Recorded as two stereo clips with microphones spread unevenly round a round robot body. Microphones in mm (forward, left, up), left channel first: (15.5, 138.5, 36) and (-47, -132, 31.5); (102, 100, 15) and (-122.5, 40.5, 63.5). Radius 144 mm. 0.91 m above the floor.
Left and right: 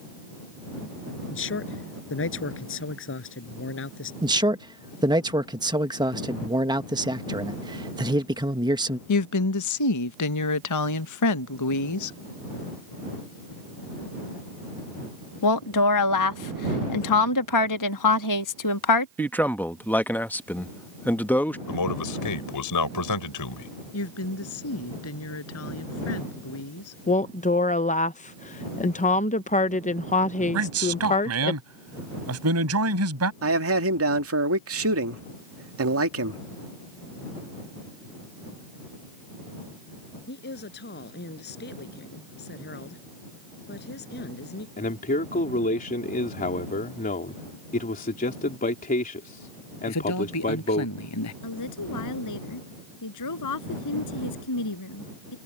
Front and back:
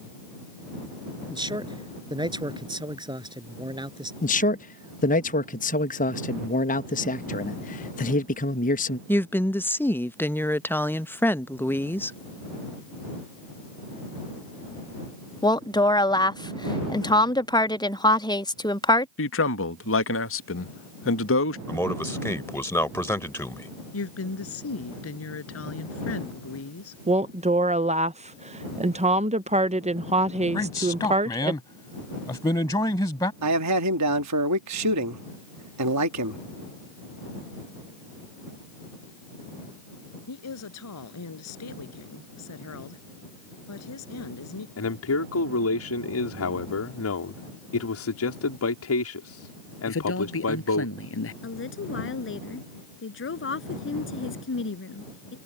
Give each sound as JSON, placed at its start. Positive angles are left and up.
{"t": 1.3, "sound": "a man speaking", "azimuth_deg": 125}
{"t": 4.2, "sound": "a man speaking", "azimuth_deg": -30}
{"t": 9.1, "sound": "a woman speaking", "azimuth_deg": 90}
{"t": 15.4, "sound": "a woman speaking", "azimuth_deg": 85}
{"t": 19.2, "sound": "a man speaking", "azimuth_deg": -5}
{"t": 21.7, "sound": "a man speaking", "azimuth_deg": 95}
{"t": 23.9, "sound": "a woman speaking", "azimuth_deg": 35}
{"t": 27.1, "sound": "a woman speaking", "azimuth_deg": 130}
{"t": 30.5, "sound": "a man speaking", "azimuth_deg": -65}
{"t": 33.4, "sound": "a man speaking", "azimuth_deg": -140}
{"t": 40.3, "sound": "a woman speaking", "azimuth_deg": 20}
{"t": 44.8, "sound": "a man speaking", "azimuth_deg": 15}
{"t": 49.9, "sound": "a man speaking", "azimuth_deg": 40}
{"t": 51.4, "sound": "a woman speaking", "azimuth_deg": 50}